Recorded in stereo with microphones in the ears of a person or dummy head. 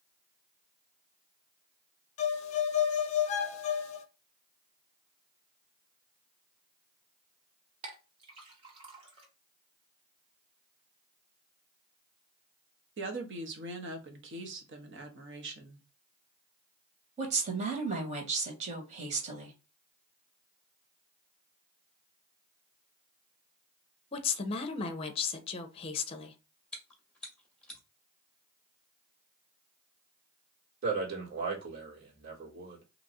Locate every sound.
2.2 s a violin: 30° left (ahead or behind), 0.6 m
7.8 s a clink: 30° right (ahead or behind), 1.6 m
13.0 s a woman speaking: 55° right (ahead or behind), 0.8 m
17.2 s a woman speaking: 40° right (ahead or behind), 1.7 m
24.1 s a woman speaking: 30° left (ahead or behind), 0.7 m
26.7 s chewing: 5° left (ahead or behind), 1.2 m
30.8 s a man speaking: 60° right (ahead or behind), 2.0 m